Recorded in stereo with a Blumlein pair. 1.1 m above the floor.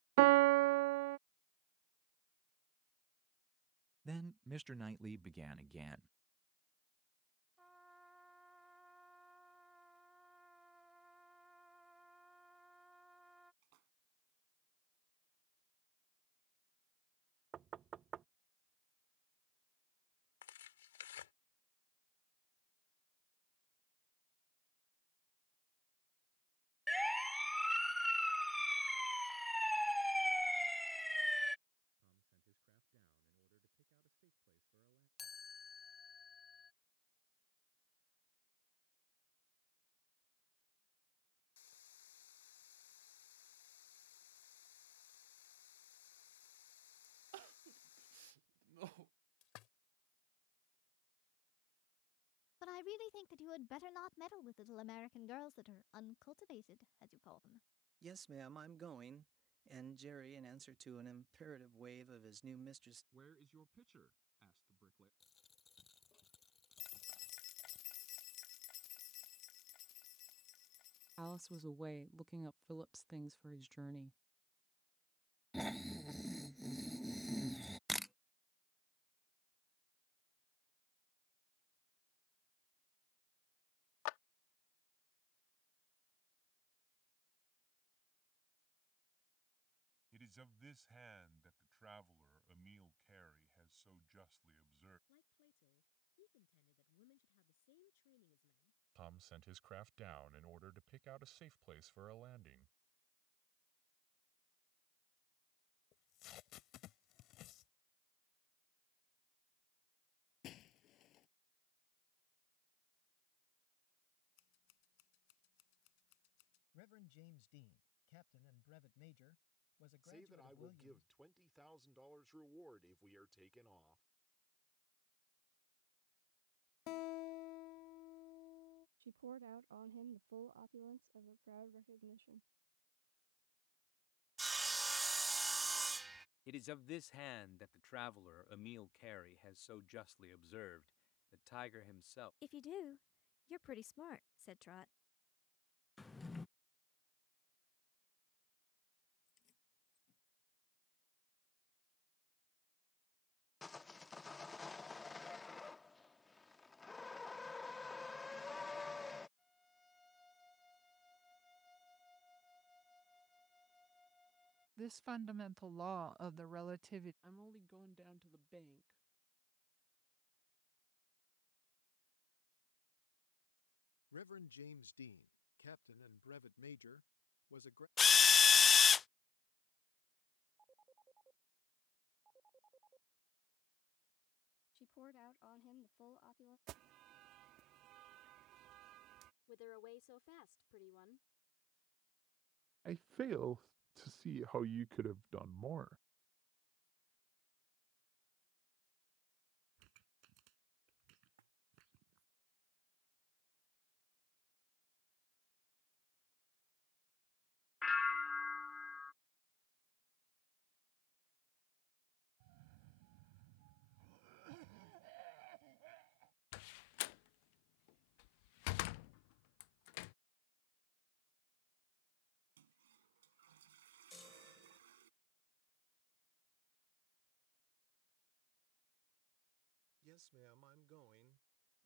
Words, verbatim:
Then Mister Knightley began again. Tom sent his craft down in order to pick out a safe place for a landing. No. But I really think that you had better not meddle with little American girls that are uncultivated, as you call them. Yes, ma'am, I'm going. And Jerry, in answer to an imperative wave of his new mistress... Where is your pitcher? Asked the bricklayer. Alice was away, looking up Philip's things for his journey. It is of this hand that the traveler Emile Carey has so justly observed. Like Plato, he contended that women should have the same training as men. Tom sent his craft down in order to pick out a safe place for a landing. Reverend James Dean, captain and brevet major, was a graduate Say that I will Williams. give twenty thousand dollars reward if we are taken off. She poured out on him the full opulence of a proud recognition. It is of this hand that the traveler Emile Carey has so justly observed, the tiger himself. If you do, you're pretty smart, said Trot. This fundamental law of the relativity... I'm only going down to the bank. Reverend James Dean, captain and brevet major, was a... Gra She poured out on him the full opulence... Whither away so fast, pretty one? I fail to see how you could have done more. Yes, ma'am, I'm going.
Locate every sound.
0.2 s a piano: 50° right
4.0 s a man speaking: 10° right
7.6 s a trumpet: 5° right
13.6 s a splash: 45° right
17.5 s knocking: 25° right
20.4 s tearing paper: 60° left
26.9 s a siren: straight ahead
32.0 s a man speaking: 50° right
35.2 s a chime: 15° left
41.6 s frying: 60° left
47.3 s crying: 55° right
49.4 s a splash: 40° left
52.6 s a woman speaking: 40° left
58.0 s a man speaking: 20° right
63.1 s a man speaking: 20° right
65.2 s a dropped coin: 20° left
66.8 s keys jangling: 35° left
71.2 s a woman speaking: 5° right
75.5 s snoring: straight ahead
77.9 s a camera shutter: straight ahead
84.0 s a clap: 45° left
90.1 s a man speaking: 10° right
95.1 s a woman speaking: 50° left
99.0 s a man speaking: 35° right
105.9 s tape being pulled: 35° left
110.4 s breaking glass: 35° left
114.4 s scissors: 45° left
116.7 s a man speaking: 45° left
120.0 s a man speaking: straight ahead
126.9 s a guitar: 40° left
129.0 s a woman speaking: 65° right
134.4 s sawing: 10° right
136.5 s a man speaking: 40° left
142.4 s a woman speaking: 30° left
146.0 s a drawer: 10° left
149.3 s keys jangling: 30° left
153.6 s sawing: 10° left
159.4 s a violin: 5° left
164.8 s a woman speaking: 20° right
167.2 s a woman speaking: 5° right
174.1 s a man speaking: 70° left
178.0 s a drill: 20° left
180.6 s a phone ringing: 15° right
184.8 s a woman speaking: 35° left
186.7 s an alarm: 35° right
189.5 s a woman speaking: 45° left
192.8 s a man speaking: 25° right
199.8 s a pop: 40° right
201.2 s a splash: 60° right
207.8 s a bell: 15° left
212.4 s a cough: 45° right
216.5 s a door slam: 50° left
222.6 s a toilet flushing: 60° right
224.1 s a chime: 10° left
230.0 s a man speaking: 40° right